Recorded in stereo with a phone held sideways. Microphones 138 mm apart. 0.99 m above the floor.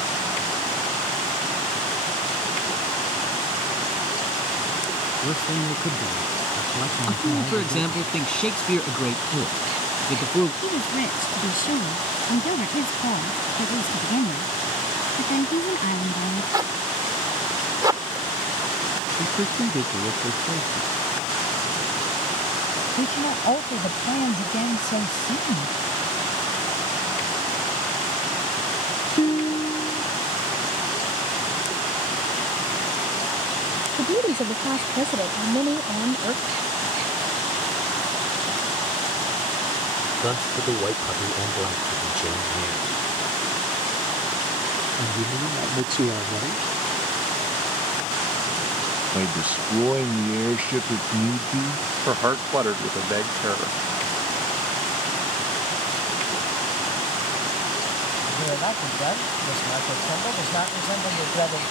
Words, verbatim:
Worst thing they could do. A fool, for example, thinks Shakespeare a great poet. Yet the fool... He was rich, to be sure, and Gilbert is poor, at least to begin with. But then he's an island boy. He proceeded to look for safety. We cannot alter the plans again so soon. The duties of the past president are many on Earth. Thus did the white puppy and black puppy change hands. And you know that Mitsuya, right? By destroying the airship if need be? Her heart fluttered with a vague terror. You're not the judge. Miss Marco Temple does not resemble your brother.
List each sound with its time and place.
5.2 s a man speaking: 25° left (ahead or behind); by 8.1 s 15° left (ahead or behind)
7.1 s a man speaking: 5° left (ahead or behind)
10.6 s a woman speaking: 85° left
16.5 s a zipper: 25° right (ahead or behind)
19.2 s a man speaking: 20° right (ahead or behind)
23.0 s a woman speaking: 70° left (ahead or behind)
29.2 s a guitar: 35° left (ahead or behind)
34.0 s a woman speaking: 35° right (ahead or behind)
40.2 s a man speaking: 5° right (ahead or behind)
45.0 s a man speaking: 40° right (ahead or behind)
49.1 s a man speaking: 10° right (ahead or behind)
52.1 s a man speaking: 25° right (ahead or behind)
58.3 s a man speaking: 40° left (ahead or behind)